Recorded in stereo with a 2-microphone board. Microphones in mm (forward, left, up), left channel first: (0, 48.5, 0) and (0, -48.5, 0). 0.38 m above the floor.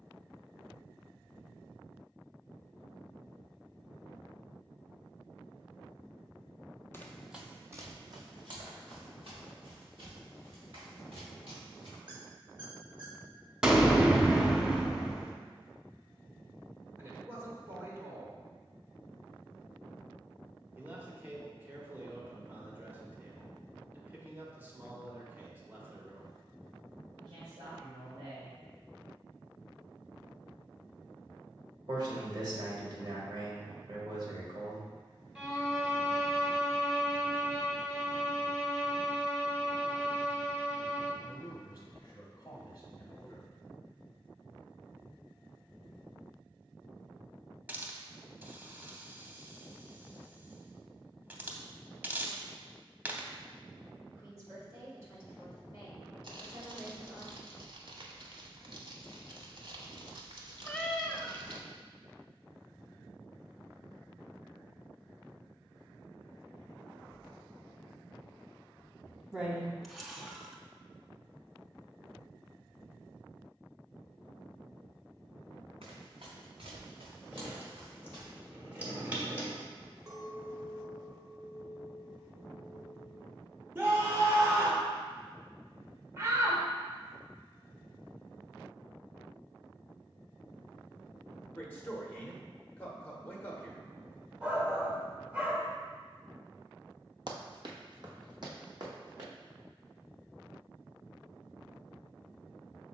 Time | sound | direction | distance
6.9 | running footsteps | 25° left (ahead or behind) | 0.6 m
12.1 | a squeak | 55° right (ahead or behind) | 1.2 m
13.6 | an explosion | 10° right (ahead or behind) | 0.5 m
17.0 | a man speaking | 25° right (ahead or behind) | 1.0 m
20.8 | a man speaking | 20° right (ahead or behind) | 0.9 m
27.1 | a man speaking | 50° right (ahead or behind) | 1.7 m
31.9 | a man speaking | 50° right (ahead or behind) | 1.4 m
35.4 | a violin | 5° right (ahead or behind) | 0.8 m
41.2 | a man speaking | 35° left (ahead or behind) | 1.2 m
47.7 | a hiss | 20° right (ahead or behind) | 0.6 m
54.1 | a woman speaking | 30° right (ahead or behind) | 1.9 m
56.2 | crumpling | 65° right (ahead or behind) | 0.7 m
60.6 | a cat meowing | 10° left (ahead or behind) | 0.7 m
67.1 | writing | 10° right (ahead or behind) | 0.9 m
69.8 | a camera shutter | centre (ahead or behind) | 0.6 m
75.8 | running footsteps | 80° right | 1.5 m
77.3 | dripping | 15° right (ahead or behind) | 1.4 m
80.1 | a clink | 40° right (ahead or behind) | 0.7 m
83.8 | a scream | 25° right (ahead or behind) | 0.8 m
86.2 | a shout | 30° right (ahead or behind) | 0.9 m
91.5 | a man speaking | 20° left (ahead or behind) | 1.0 m
94.4 | a shout | 15° right (ahead or behind) | 0.9 m
97.3 | running footsteps | 55° right (ahead or behind) | 0.6 m